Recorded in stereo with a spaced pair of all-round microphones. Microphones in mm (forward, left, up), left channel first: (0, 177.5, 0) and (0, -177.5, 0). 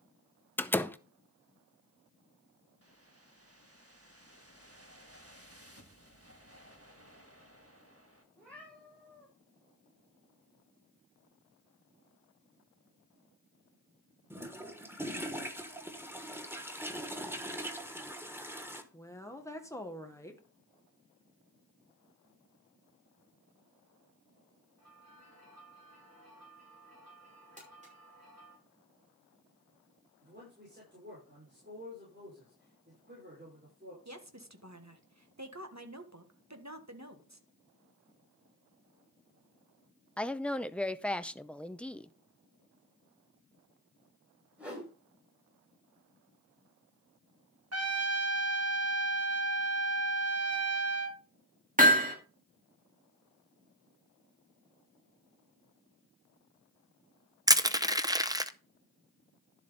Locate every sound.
0.6 s a door slam: 5° left (ahead or behind), 0.6 m
2.8 s a whoosh: 40° right (ahead or behind), 1.4 m
8.3 s a cat meowing: 5° left (ahead or behind), 5.5 m
14.3 s a toilet flushing: 5° right (ahead or behind), 1.2 m
18.9 s a woman speaking: 10° left (ahead or behind), 1.7 m
24.8 s a bell: 45° right (ahead or behind), 6.5 m
27.6 s crumpling: 20° right (ahead or behind), 5.5 m
30.2 s a man speaking: 30° right (ahead or behind), 5.5 m
34.0 s a woman speaking: 50° right (ahead or behind), 1.7 m
40.2 s a woman speaking: 5° left (ahead or behind), 0.6 m
44.6 s a whoosh: 5° right (ahead or behind), 6.5 m
47.7 s a trumpet: 45° right (ahead or behind), 1.5 m
51.8 s hammering: 20° right (ahead or behind), 2 m
57.5 s crushing: 10° right (ahead or behind), 0.6 m